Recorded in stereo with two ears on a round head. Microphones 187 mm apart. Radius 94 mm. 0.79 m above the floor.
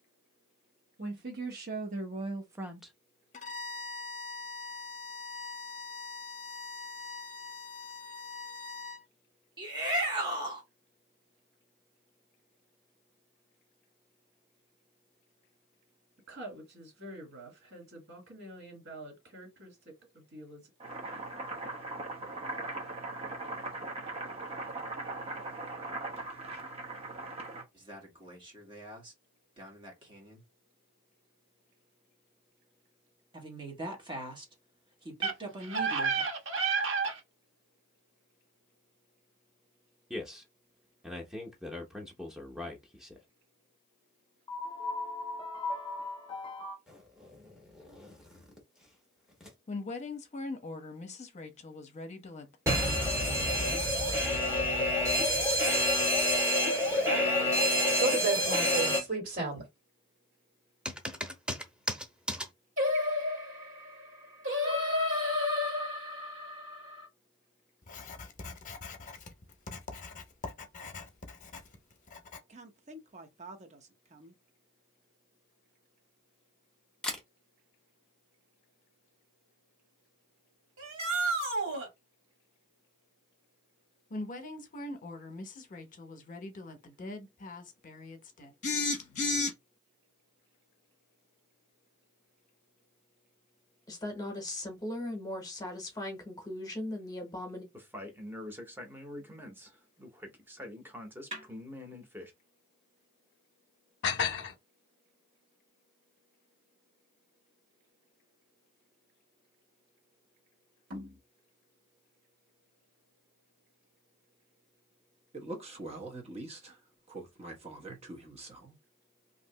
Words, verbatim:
When figures show their royal front. Yeah! The cut, which is very rough, has a bacchanalian ballad characteristic of the Elizabeth. Is that a glacier, they asked, down in that canyon? Having made that fast, he picked up a needle. Yes, and I think that our principals are right, he said. When weddings were in order, Missus Rachel was ready to let them... Go to bed and sleep soundly. Can't think why Father doesn't come. When weddings were in order, Missus Rachel was ready to let the dead past bury its dead. Is that not a simpler and more satisfying conclusion than the abomination? The fight and nervous excitement recommence. The quick, exciting contest between man and fish. It looks well, at least, quoth my father to himself.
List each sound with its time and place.
1.0 s a woman speaking: 55° right (ahead or behind), 0.9 m; by 2.9 s centre (ahead or behind), 0.7 m
3.3 s a violin: 35° left (ahead or behind), 0.6 m
9.6 s a shout: 25° right (ahead or behind), 1.0 m
16.2 s a woman speaking: 60° right (ahead or behind), 1.8 m
20.8 s boiling: 30° right (ahead or behind), 0.9 m
27.7 s a man speaking: 25° right (ahead or behind), 1.6 m
33.3 s a woman speaking: 25° right (ahead or behind), 1.3 m
35.2 s a scream: 65° right (ahead or behind), 1.1 m
40.1 s a man speaking: 5° right (ahead or behind), 0.6 m
44.5 s a piano: 20° left (ahead or behind), 0.6 m
46.9 s a zipper: 5° right (ahead or behind), 1.1 m
49.7 s a woman speaking: 30° left (ahead or behind), 0.8 m
52.7 s a fire alarm: 15° right (ahead or behind), 1.7 m
58.0 s a woman speaking: 45° right (ahead or behind), 2 m
60.9 s typing on a keyboard: 5° right (ahead or behind), 0.6 m
62.8 s singing: 40° right (ahead or behind), 2.0 m
67.8 s writing: 35° left (ahead or behind), 0.7 m
72.5 s a woman speaking: 35° right (ahead or behind), 0.6 m
77.0 s a camera shutter: 5° left (ahead or behind), 0.9 m
80.8 s a shout: 70° right (ahead or behind), 1.7 m
84.1 s a woman speaking: 40° left (ahead or behind), 0.8 m
88.6 s a phone buzzing: 35° left (ahead or behind), 0.9 m
93.9 s a woman speaking: 15° left (ahead or behind), 1.0 m
97.7 s a man speaking: 10° right (ahead or behind), 0.8 m
101.3 s a snare drum: 35° right (ahead or behind), 2.0 m
104.0 s dishes clattering: 55° left (ahead or behind), 0.7 m
110.9 s knocking: 55° right (ahead or behind), 1.8 m
115.3 s a man speaking: 30° right (ahead or behind), 1.1 m